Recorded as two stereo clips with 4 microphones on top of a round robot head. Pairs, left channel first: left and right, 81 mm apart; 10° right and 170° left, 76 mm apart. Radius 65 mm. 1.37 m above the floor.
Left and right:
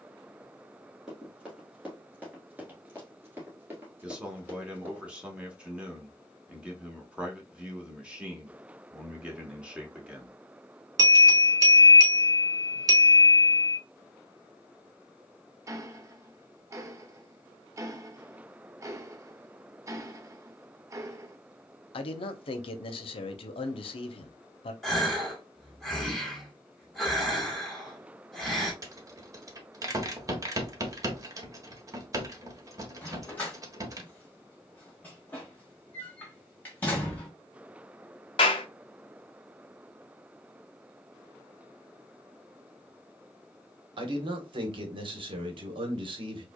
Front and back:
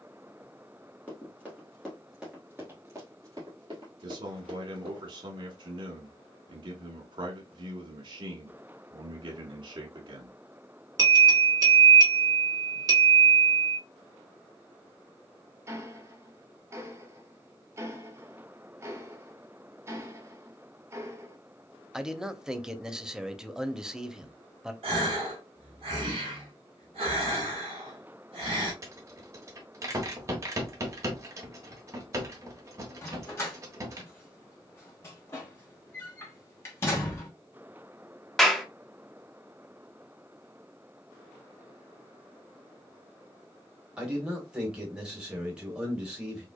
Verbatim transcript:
Guess I'll invite him over some afternoon and give him a private view of the machine when we get it in shape again. I did not think it necessary to undeceive him, but... I did not think it necessary to undeceive him.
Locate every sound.
1.1 s running footsteps: 10° right, 1.4 m; by 5.0 s 150° right, 2.5 m
4.0 s a man speaking: 165° right, 1.1 m
11.0 s a bell: 130° right, 2 m
15.7 s ticking: 135° right, 0.8 m
21.9 s a man speaking: 90° left, 0.7 m
24.8 s a gasp: straight behind, 2.5 m
28.8 s a rattle: 135° right, 1.2 m
33.0 s a dog barking: 20° left, 0.9 m
38.4 s a clap: 75° left, 0.6 m
44.0 s a man speaking: 110° right, 1.2 m